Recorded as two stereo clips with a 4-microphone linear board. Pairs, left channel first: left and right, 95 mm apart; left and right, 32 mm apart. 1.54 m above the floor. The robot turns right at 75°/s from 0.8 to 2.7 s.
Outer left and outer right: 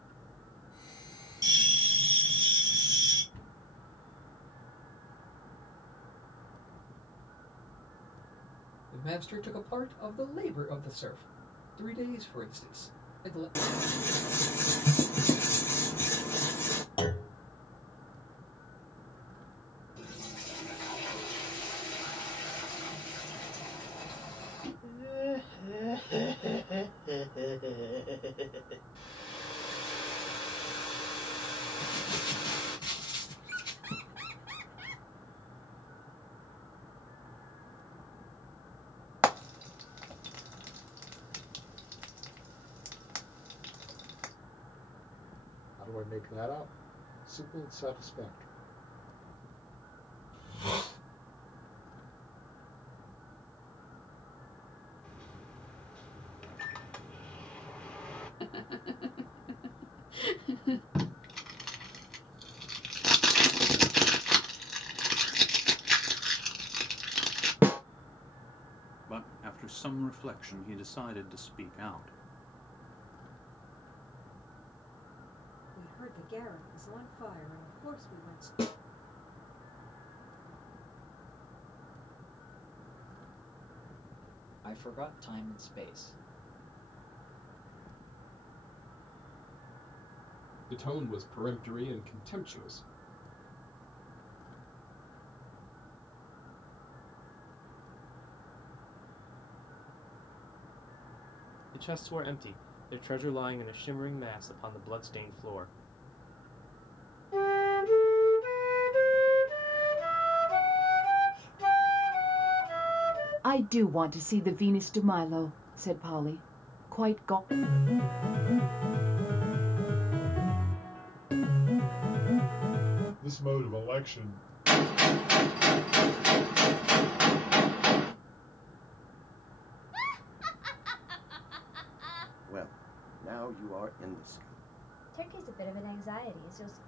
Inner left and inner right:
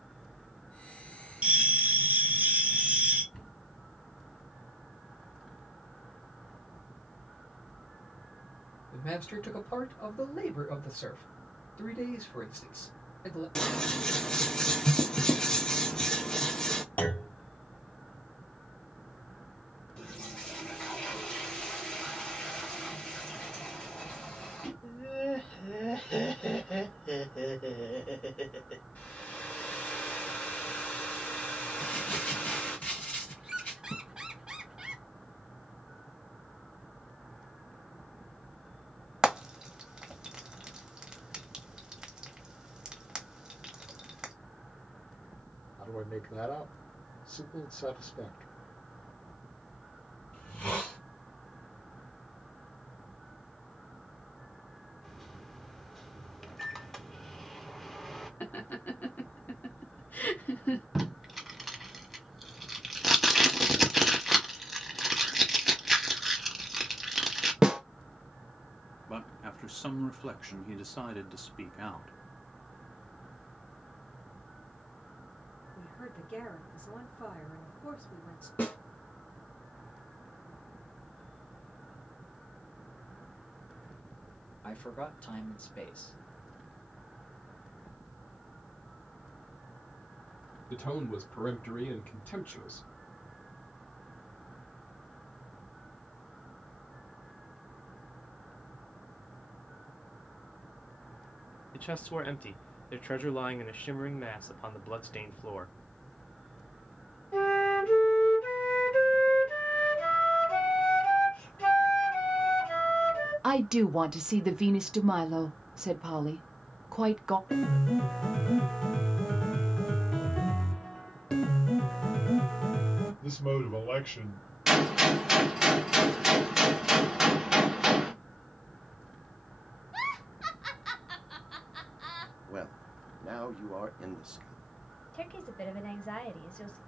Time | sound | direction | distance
1.4 | a bell | 145° right | 1.0 m
3.3 | a cupboard door | 25° left (ahead or behind) | 2.5 m
8.9 | a man speaking | 80° left | 1.4 m
13.6 | scissors | 25° left (ahead or behind) | 0.6 m
17.0 | a clunk | 65° left (ahead or behind) | 0.8 m
20.0 | a toilet flushing | 30° left (ahead or behind) | 2.5 m
24.8 | laughter | 25° left (ahead or behind) | 2 m
28.9 | a hair dryer | 65° left (ahead or behind) | 1.9 m
31.8 | crumpling | 50° left (ahead or behind) | 2 m
33.4 | a squeak | 20° right (ahead or behind) | 0.7 m
39.2 | frying | 20° right (ahead or behind) | 1.3 m
45.8 | a man speaking | 25° left (ahead or behind) | 2 m
50.3 | a hiss | 55° left (ahead or behind) | 2.5 m
55.0 | a microwave | 10° left (ahead or behind) | 0.7 m
58.4 | laughter | 70° left (ahead or behind) | 1.0 m
61.0 | tape being pulled | centre (ahead or behind) | 1.0 m
67.6 | a snare drum | 20° right (ahead or behind) | 0.6 m
69.1 | a man speaking | 5° left (ahead or behind) | 0.6 m
75.8 | a woman speaking | 55° left (ahead or behind) | 1.7 m
78.6 | a snare drum | 70° left (ahead or behind) | 2 m
84.6 | a man speaking | 50° left (ahead or behind) | 1.4 m
90.7 | a man speaking | 75° left (ahead or behind) | 2 m
101.7 | a man speaking | 50° left (ahead or behind) | 0.7 m
107.3 | a flute | 55° left (ahead or behind) | 1.8 m
113.4 | a woman speaking | 20° right (ahead or behind) | 0.6 m
117.5 | a piano | 15° left (ahead or behind) | 1.0 m
123.2 | a man speaking | 35° left (ahead or behind) | 2 m
124.7 | a gunshot | 15° right (ahead or behind) | 0.9 m
129.9 | a giggle | 10° left (ahead or behind) | 0.6 m
132.5 | a man speaking | 25° right (ahead or behind) | 0.7 m
135.1 | a woman speaking | 40° left (ahead or behind) | 0.8 m